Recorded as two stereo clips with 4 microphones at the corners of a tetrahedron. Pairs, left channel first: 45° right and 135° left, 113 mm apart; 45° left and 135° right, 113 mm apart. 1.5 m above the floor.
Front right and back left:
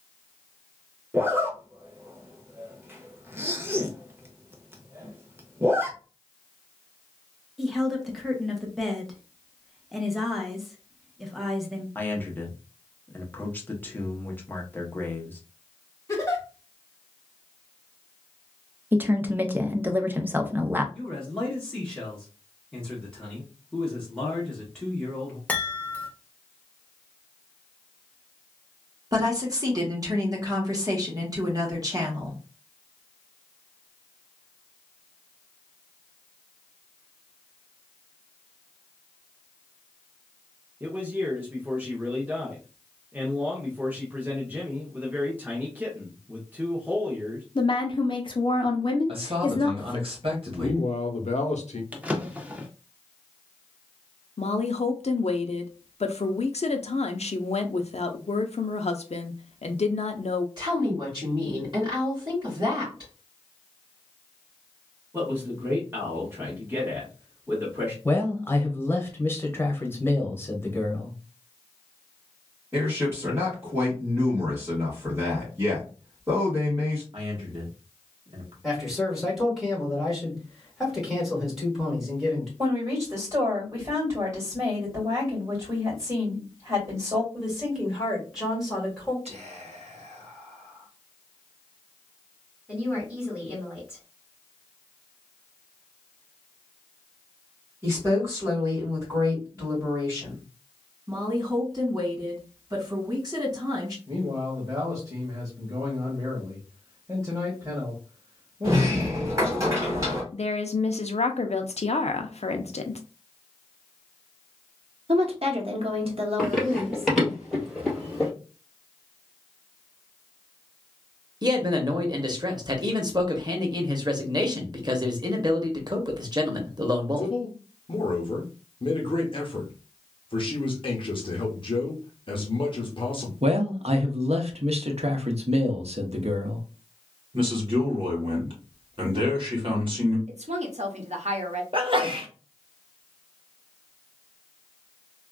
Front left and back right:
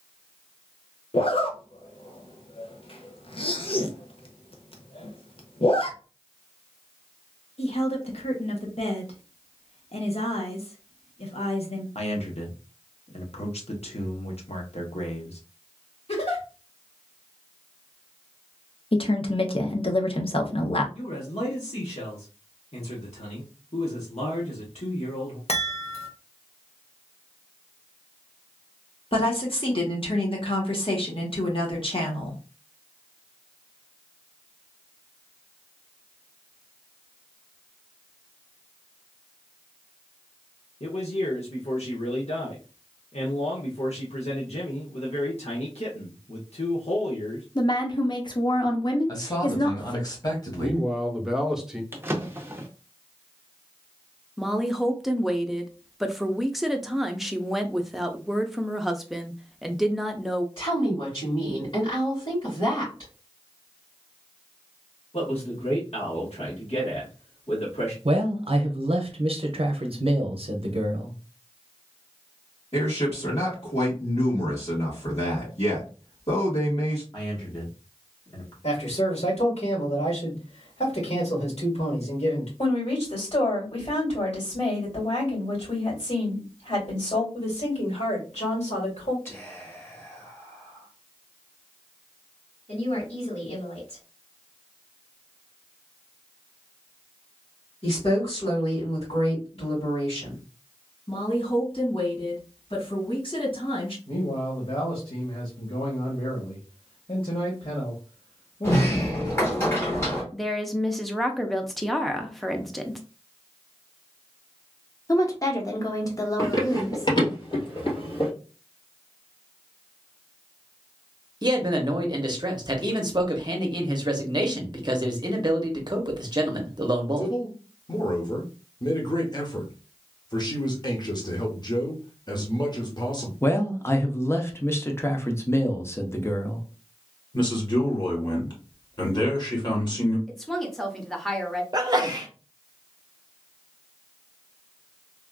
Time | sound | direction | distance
1.1 | a zipper | 70° left | 0.6 m
7.6 | a woman speaking | 45° left | 0.9 m
11.9 | a man speaking | 30° left | 0.8 m
16.1 | a giggle | 20° left | 1.0 m
18.9 | a woman speaking | 65° left | 0.6 m
20.9 | a man speaking | 40° left | 1.0 m
25.5 | a chime | 30° left | 0.7 m
29.1 | a woman speaking | 80° left | 1.1 m
40.8 | a man speaking | 60° left | 0.7 m
47.5 | a woman speaking | straight ahead | 0.7 m
49.1 | a man speaking | 100° left | 1.5 m
50.6 | a man speaking | 50° right | 0.8 m
51.9 | a drawer | 165° right | 0.6 m
54.4 | a woman speaking | 45° right | 0.5 m
60.6 | a woman speaking | 85° left | 2 m
65.1 | a man speaking | 65° left | 1.8 m
68.0 | a man speaking | 110° right | 0.6 m
72.7 | a man speaking | 65° left | 1.9 m
77.1 | a man speaking | 90° left | 1.0 m
78.6 | a man speaking | 50° left | 2.0 m
82.6 | a woman speaking | 75° left | 2.5 m
87.3 | a woman speaking | 50° left | 2 m
89.2 | whispering | 110° left | 1.1 m
92.7 | a woman speaking | 55° left | 2 m
97.8 | a woman speaking | 70° left | 2 m
101.1 | a woman speaking | 80° left | 2.5 m
104.1 | a man speaking | 75° left | 1.0 m
108.6 | a sliding door | 90° left | 1.6 m
110.3 | a woman speaking | 45° right | 0.5 m
115.1 | a woman speaking | 105° left | 0.9 m
116.4 | running footsteps | 35° left | 1.7 m
121.4 | a man speaking | 175° right | 0.8 m
127.2 | a man speaking | 5° right | 0.8 m
133.4 | a man speaking | 110° left | 0.6 m
137.3 | a man speaking | 95° left | 1.4 m
140.3 | a woman speaking | 130° left | 0.8 m
141.7 | a sneeze | 175° left | 0.8 m